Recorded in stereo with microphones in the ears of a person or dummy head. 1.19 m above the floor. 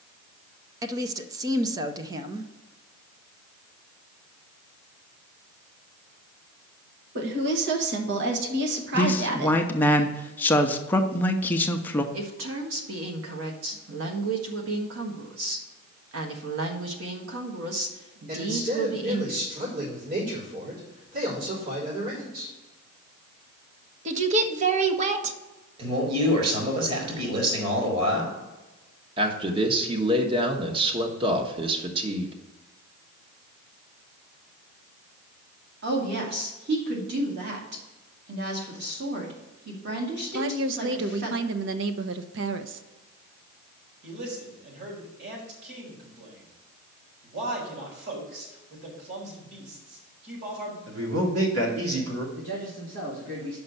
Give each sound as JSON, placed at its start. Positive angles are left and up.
{"t": 0.8, "sound": "a woman speaking", "side_deg": -20, "distance_m": 0.6}
{"t": 7.2, "sound": "a woman speaking", "side_deg": -65, "distance_m": 1.4}
{"t": 8.9, "sound": "a man speaking", "side_deg": 10, "distance_m": 0.6}
{"t": 12.1, "sound": "a woman speaking", "side_deg": -70, "distance_m": 1.4}
{"t": 18.3, "sound": "a man speaking", "side_deg": -60, "distance_m": 4.5}
{"t": 24.1, "sound": "a woman speaking", "side_deg": -45, "distance_m": 1.1}
{"t": 25.8, "sound": "a man speaking", "side_deg": -40, "distance_m": 4.5}
{"t": 29.2, "sound": "a man speaking", "side_deg": -35, "distance_m": 1.3}
{"t": 35.8, "sound": "a woman speaking", "side_deg": -55, "distance_m": 1.9}
{"t": 40.3, "sound": "a woman speaking", "side_deg": -75, "distance_m": 0.8}
{"t": 44.0, "sound": "a man speaking", "side_deg": -70, "distance_m": 4.0}
{"t": 50.9, "sound": "a man speaking", "side_deg": -80, "distance_m": 2.5}
{"t": 52.4, "sound": "a man speaking", "side_deg": -75, "distance_m": 2.5}